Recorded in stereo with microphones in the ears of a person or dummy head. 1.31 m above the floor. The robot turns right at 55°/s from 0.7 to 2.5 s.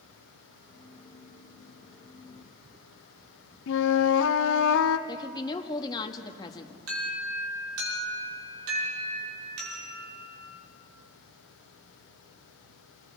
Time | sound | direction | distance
3.7 | a flute | 80° left | 0.9 m
5.1 | a woman speaking | 25° left (ahead or behind) | 1.7 m
6.9 | an alarm | 75° right (ahead or behind) | 6 m